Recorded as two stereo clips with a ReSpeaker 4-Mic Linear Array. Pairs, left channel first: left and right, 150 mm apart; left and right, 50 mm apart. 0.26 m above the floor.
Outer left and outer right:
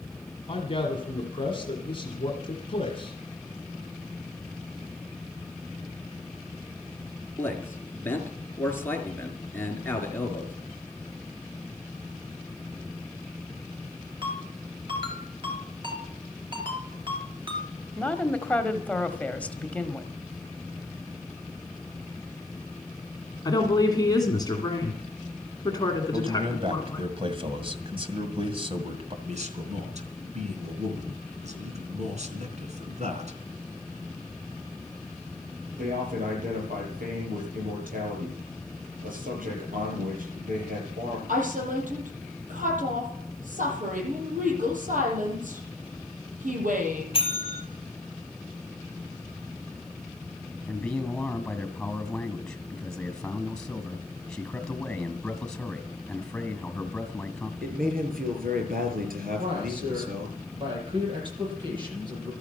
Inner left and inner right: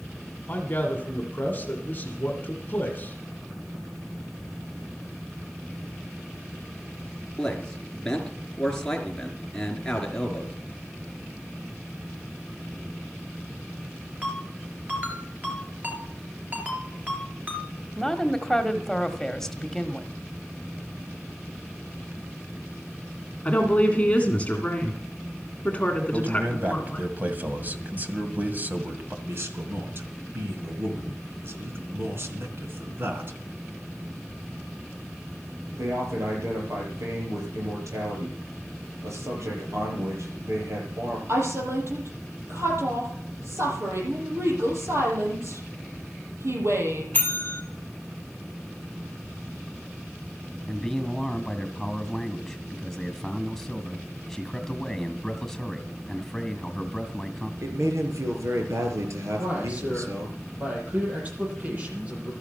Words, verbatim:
I gather from the press that this is what took place. Legs, bent or slightly bent and out at elbows. Not in the crowded thoroughfares to begin with. I don't believe he is Mister Vrain, retorted the detective back to their playfellows, considerably sobered. But Miss Grammont, being a woman, is a little more selective than that. They often identified fame with immortality, a subject on which they had far isolated, cut off, suffering in regal silence. He waved. And being alarmed by their power of language, because they had found no silver, she crept away in breathless hurry, and afraid how her breath might come. It made him feel very badly to have to do so. By clear explications of the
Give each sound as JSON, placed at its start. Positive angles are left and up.
{"t": 0.5, "sound": "a man speaking", "side_deg": 35, "distance_m": 1.8}
{"t": 7.4, "sound": "a man speaking", "side_deg": 15, "distance_m": 3.5}
{"t": 14.2, "sound": "a ringtone", "side_deg": -35, "distance_m": 3.5}
{"t": 18.0, "sound": "a woman speaking", "side_deg": 10, "distance_m": 1.4}
{"t": 23.4, "sound": "a woman speaking", "side_deg": 25, "distance_m": 2.0}
{"t": 26.1, "sound": "a man speaking", "side_deg": -40, "distance_m": 1.9}
{"t": 29.2, "sound": "a man speaking", "side_deg": -50, "distance_m": 3.5}
{"t": 35.8, "sound": "a man speaking", "side_deg": -70, "distance_m": 7.5}
{"t": 41.3, "sound": "a woman speaking", "side_deg": -65, "distance_m": 6.5}
{"t": 47.1, "sound": "a bell", "side_deg": 40, "distance_m": 2.0}
{"t": 50.7, "sound": "a man speaking", "side_deg": 5, "distance_m": 1.9}
{"t": 57.6, "sound": "a man speaking", "side_deg": -75, "distance_m": 4.0}
{"t": 59.4, "sound": "a man speaking", "side_deg": -35, "distance_m": 7.5}